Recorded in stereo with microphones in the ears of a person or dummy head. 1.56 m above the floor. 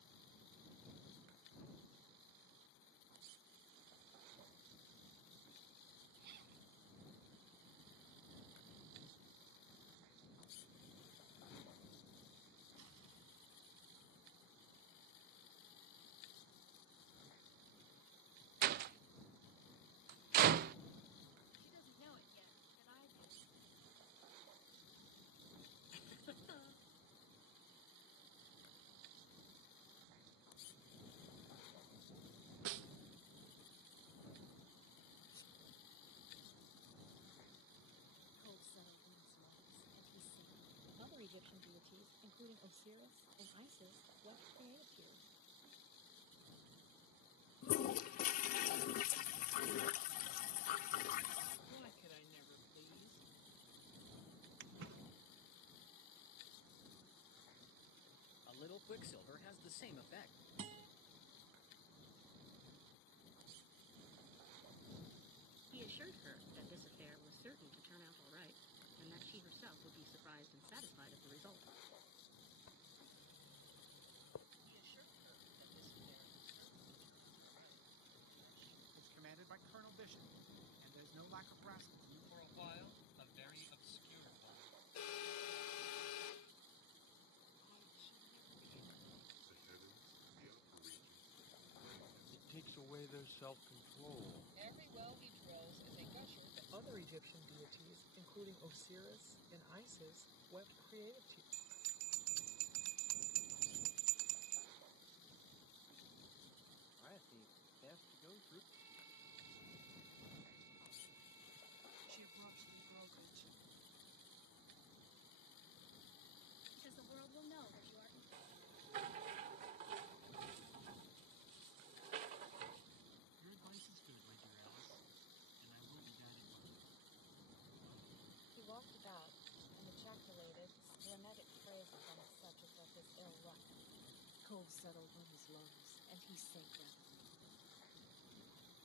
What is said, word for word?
Egyptian deities, including Osiris and Isis, watched create you. Why could I never please? A little quicksilver has the same effect. He assured her that this affair was certain to turn out all right, and that she herself would be surprised and satisfied at the result. He assured her that this affair was certain to turn out all right. It's commanded by Colonel Bishop, and there's no lack of rascals. For a while, a very obscure one. It takes away their self-control. Every well he drills is a gusher. Other Egyptian deities, including Osiris and Isis, wept creative tears. I think best to go through. She abruptly broke it. Because the world will know that you are. Your advice is good, my dear Alice, and I will be guided by it. He walked about and ejaculated splenetic phrases on the subject of his ill luck. Cold settled on his lungs, and he sank rapidly.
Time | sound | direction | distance
6.2 | a zipper | 60° right (ahead or behind) | ?
12.8 | an explosion | 75° right (ahead or behind) | ?
18.6 | a door slam | 50° right (ahead or behind) | ?
21.6 | a woman speaking | 75° left (ahead or behind) | ?
25.9 | a giggle | 45° left (ahead or behind) | ?
32.6 | a snare drum | 65° right (ahead or behind) | ?
35.3 | a squeak | 20° left (ahead or behind) | ?
38.4 | a woman speaking | 70° left (ahead or behind) | ?
41.0 | a woman speaking | 25° right (ahead or behind) | ?
47.6 | a toilet flushing | 45° left (ahead or behind) | ?
51.7 | a woman speaking | 75° left (ahead or behind) | ?
54.6 | a splash | 55° right (ahead or behind) | ?
58.5 | a man speaking | 40° left (ahead or behind) | ?
60.6 | a guitar | 25° right (ahead or behind) | ?
65.7 | a woman speaking | 10° right (ahead or behind) | ?
72.7 | writing | 80° left | ?
74.7 | a woman speaking | 60° right (ahead or behind) | ?
79.0 | a man speaking | 65° right (ahead or behind) | ?
82.3 | a man speaking | 60° left (ahead or behind) | ?
85.0 | an alarm | 80° left | ?
87.6 | a woman speaking | 35° left (ahead or behind) | ?
89.5 | a man speaking | 65° right (ahead or behind) | ?
92.3 | a man speaking | 15° left (ahead or behind) | ?
94.6 | a woman speaking | 40° right (ahead or behind) | ?
96.7 | a woman speaking | 20° right (ahead or behind) | ?
101.5 | a bell | 80° right | ?
107.0 | a man speaking | 15° left (ahead or behind) | ?
108.7 | a violin | 15° right (ahead or behind) | ?
112.1 | a woman speaking | 85° right | ?
116.8 | a woman speaking | 65° left (ahead or behind) | ?
118.3 | a rattle | 25° right (ahead or behind) | ?
123.4 | a man speaking | 85° right | ?
128.6 | a woman speaking | 20° left (ahead or behind) | ?
134.4 | a woman speaking | 50° left (ahead or behind) | ?